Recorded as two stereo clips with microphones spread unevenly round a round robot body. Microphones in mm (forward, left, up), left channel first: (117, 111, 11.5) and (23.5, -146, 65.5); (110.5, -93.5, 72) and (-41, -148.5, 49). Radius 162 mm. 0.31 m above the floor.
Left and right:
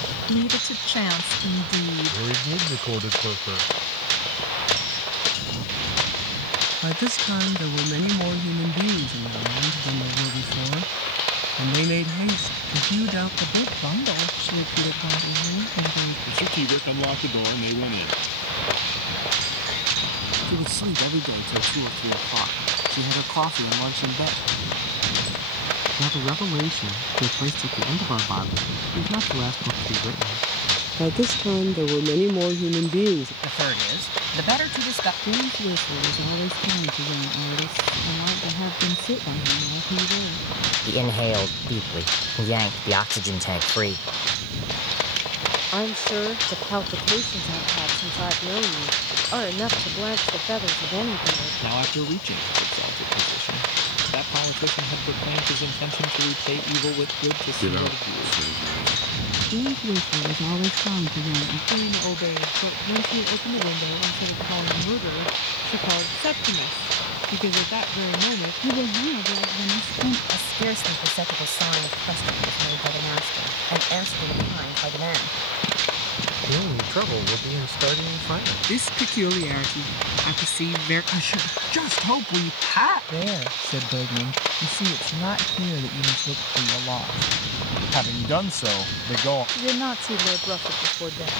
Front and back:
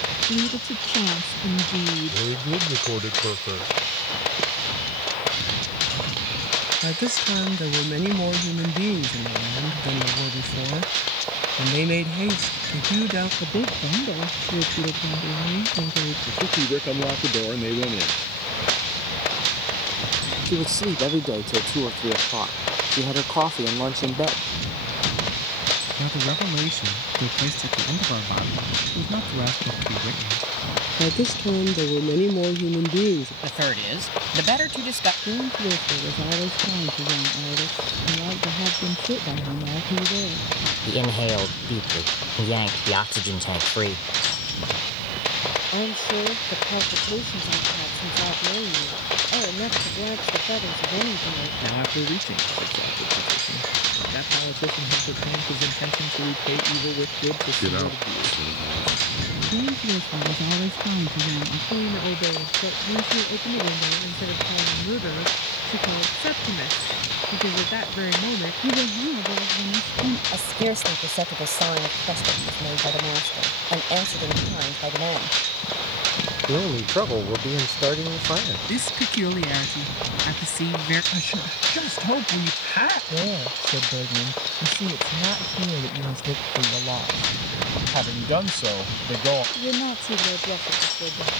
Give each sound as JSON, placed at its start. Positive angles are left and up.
{"t": 0.3, "sound": "a woman speaking", "azimuth_deg": 85}
{"t": 2.1, "sound": "a man speaking", "azimuth_deg": 175}
{"t": 6.8, "sound": "a woman speaking", "azimuth_deg": -160}
{"t": 13.4, "sound": "a woman speaking", "azimuth_deg": 80}
{"t": 16.3, "sound": "a man speaking", "azimuth_deg": 105}
{"t": 20.5, "sound": "a man speaking", "azimuth_deg": -90}
{"t": 26.0, "sound": "a man speaking", "azimuth_deg": 170}
{"t": 31.0, "sound": "a woman speaking", "azimuth_deg": -20}
{"t": 33.4, "sound": "a man speaking", "azimuth_deg": -130}
{"t": 35.2, "sound": "a woman speaking", "azimuth_deg": 125}
{"t": 40.9, "sound": "a man speaking", "azimuth_deg": 55}
{"t": 45.7, "sound": "a woman speaking", "azimuth_deg": -15}
{"t": 51.6, "sound": "a man speaking", "azimuth_deg": 45}
{"t": 57.6, "sound": "a man speaking", "azimuth_deg": -175}
{"t": 59.5, "sound": "a woman speaking", "azimuth_deg": 170}
{"t": 61.7, "sound": "a woman speaking", "azimuth_deg": 45}
{"t": 68.6, "sound": "a woman speaking", "azimuth_deg": 140}
{"t": 70.3, "sound": "a woman speaking", "azimuth_deg": -120}
{"t": 76.5, "sound": "a man speaking", "azimuth_deg": -110}
{"t": 78.7, "sound": "a woman speaking", "azimuth_deg": 20}
{"t": 81.1, "sound": "a woman speaking", "azimuth_deg": 60}
{"t": 83.1, "sound": "a woman speaking", "azimuth_deg": 145}
{"t": 87.9, "sound": "a man speaking", "azimuth_deg": 145}
{"t": 89.5, "sound": "a woman speaking", "azimuth_deg": -20}